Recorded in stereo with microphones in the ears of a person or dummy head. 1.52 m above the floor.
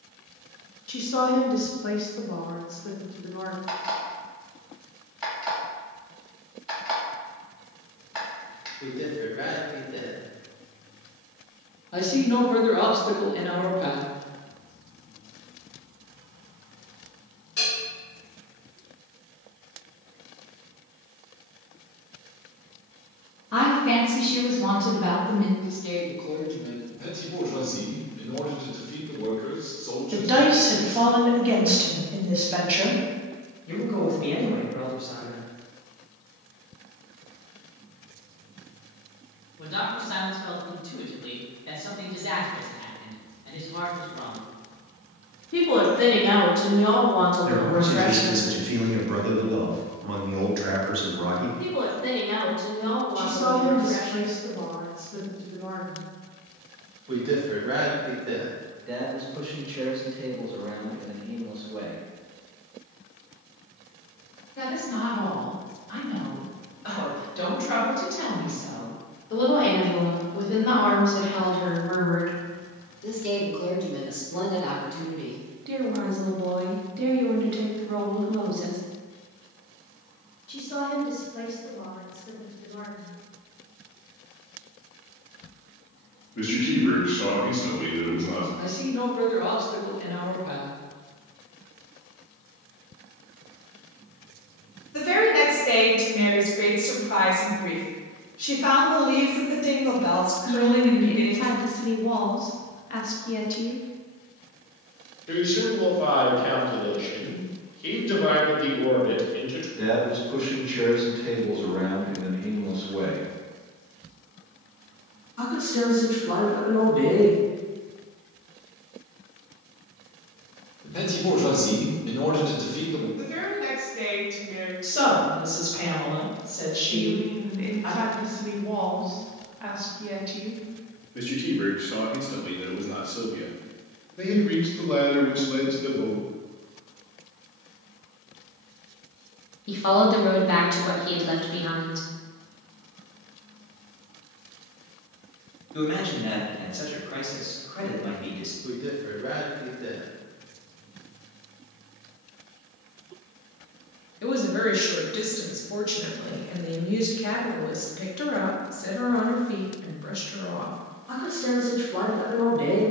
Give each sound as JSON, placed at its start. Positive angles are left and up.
{"t": 0.9, "sound": "a woman speaking", "side_deg": 80, "distance_m": 0.5}
{"t": 3.7, "sound": "an alarm clock", "side_deg": 5, "distance_m": 1.2}
{"t": 8.8, "sound": "a man speaking", "side_deg": 45, "distance_m": 0.9}
{"t": 11.9, "sound": "a man speaking", "side_deg": 35, "distance_m": 0.6}
{"t": 17.6, "sound": "a bell", "side_deg": 60, "distance_m": 1.4}
{"t": 23.5, "sound": "a woman speaking", "side_deg": 80, "distance_m": 0.9}
{"t": 25.6, "sound": "a woman speaking", "side_deg": 70, "distance_m": 0.8}
{"t": 26.9, "sound": "a man speaking", "side_deg": 35, "distance_m": 0.7}
{"t": 30.1, "sound": "a woman speaking", "side_deg": -5, "distance_m": 0.8}
{"t": 33.7, "sound": "a man speaking", "side_deg": 75, "distance_m": 1.5}
{"t": 39.6, "sound": "a man speaking", "side_deg": 60, "distance_m": 1.5}
{"t": 45.5, "sound": "a woman speaking", "side_deg": 65, "distance_m": 0.6}
{"t": 47.4, "sound": "a man speaking", "side_deg": -75, "distance_m": 0.6}
{"t": 51.6, "sound": "a woman speaking", "side_deg": 80, "distance_m": 1.4}
{"t": 53.1, "sound": "a woman speaking", "side_deg": 45, "distance_m": 1.3}
{"t": 57.1, "sound": "a man speaking", "side_deg": -35, "distance_m": 0.6}
{"t": 58.9, "sound": "a man speaking", "side_deg": -5, "distance_m": 1.1}
{"t": 64.6, "sound": "a woman speaking", "side_deg": 75, "distance_m": 1.5}
{"t": 69.3, "sound": "a woman speaking", "side_deg": 60, "distance_m": 1.2}
{"t": 73.0, "sound": "a woman speaking", "side_deg": 75, "distance_m": 1.7}
{"t": 75.7, "sound": "a woman speaking", "side_deg": -50, "distance_m": 0.5}
{"t": 80.5, "sound": "a woman speaking", "side_deg": 65, "distance_m": 1.4}
{"t": 86.3, "sound": "a man speaking", "side_deg": 75, "distance_m": 1.1}
{"t": 88.6, "sound": "a man speaking", "side_deg": 50, "distance_m": 1.0}
{"t": 94.9, "sound": "a woman speaking", "side_deg": 85, "distance_m": 1.4}
{"t": 100.5, "sound": "a woman speaking", "side_deg": 45, "distance_m": 0.6}
{"t": 105.3, "sound": "a man speaking", "side_deg": 50, "distance_m": 1.0}
{"t": 109.8, "sound": "a man speaking", "side_deg": 0, "distance_m": 1.0}
{"t": 115.4, "sound": "a man speaking", "side_deg": 75, "distance_m": 1.9}
{"t": 120.8, "sound": "a man speaking", "side_deg": 30, "distance_m": 0.6}
{"t": 123.2, "sound": "a woman speaking", "side_deg": 45, "distance_m": 1.3}
{"t": 124.8, "sound": "a woman speaking", "side_deg": 75, "distance_m": 1.3}
{"t": 126.9, "sound": "a woman speaking", "side_deg": 0, "distance_m": 0.7}
{"t": 131.1, "sound": "a man speaking", "side_deg": 85, "distance_m": 1.1}
{"t": 134.2, "sound": "a man speaking", "side_deg": 5, "distance_m": 0.6}
{"t": 139.7, "sound": "a woman speaking", "side_deg": 60, "distance_m": 0.6}
{"t": 145.7, "sound": "a man speaking", "side_deg": 40, "distance_m": 1.1}
{"t": 148.6, "sound": "a man speaking", "side_deg": -65, "distance_m": 0.7}
{"t": 154.2, "sound": "a woman speaking", "side_deg": 55, "distance_m": 0.6}
{"t": 161.1, "sound": "a man speaking", "side_deg": 10, "distance_m": 0.9}